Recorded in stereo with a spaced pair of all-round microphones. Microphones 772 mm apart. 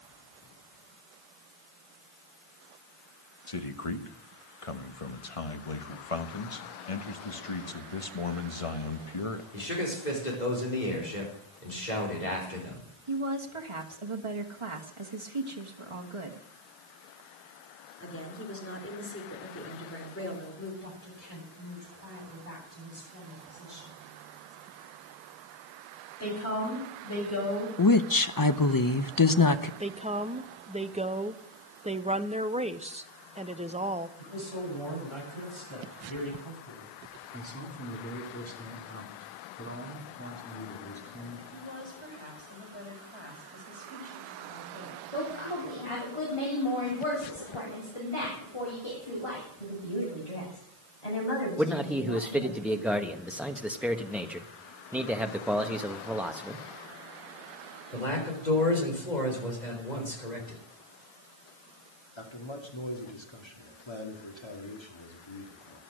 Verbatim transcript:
City Creek, coming from its high glacial fountains, enters the streets of this Mormon Zion pure. He shook his fist at those in the airship and shouted after them. He was, perhaps, of a better class, as his features were all good. Again, he was not in the secret of the Underground Railroad route. Doctor Kent moved quietly back to his former position. They come, they go. Which, I believe, does not... They come, they go, they run their race, and it is all. It was so warm that I couldn't step very comfortably. And so from the very first night out, but all I wanted to do was come. He was, perhaps, in a better class, as his features were good. Well, we have a good many more and worse apartments than that before you get through life. They were beautifully dressed. And their mother was... Would not he who is fitted to be a guardian, besides the spirited nature, need to have the qualities of a philosopher? The lack of doors and floors was at once corrected. After much noisy discussion, a plan of retaliation was agreed upon.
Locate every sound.
3.5 s a man speaking: 45° left (ahead or behind), 1.3 m
9.5 s a man speaking: 70° left (ahead or behind), 4.5 m
13.1 s a woman speaking: 45° right (ahead or behind), 1.6 m
18.0 s a woman speaking: 20° left (ahead or behind), 3.5 m
20.8 s a woman speaking: 55° left (ahead or behind), 8.5 m
26.2 s a woman speaking: 20° left (ahead or behind), 6 m
27.8 s a woman speaking: 30° left (ahead or behind), 0.8 m
29.8 s a woman speaking: 10° right (ahead or behind), 0.7 m
34.2 s a man speaking: 40° left (ahead or behind), 7.5 m
37.3 s a man speaking: 20° left (ahead or behind), 3.5 m
41.5 s a woman speaking: 35° left (ahead or behind), 7.5 m
45.1 s a woman speaking: 45° left (ahead or behind), 4 m
49.6 s a woman speaking: 60° left (ahead or behind), 8.5 m
51.6 s a man speaking: centre (ahead or behind), 1.3 m
57.9 s a man speaking: 75° left (ahead or behind), 4.5 m
62.2 s a man speaking: 40° left (ahead or behind), 2.5 m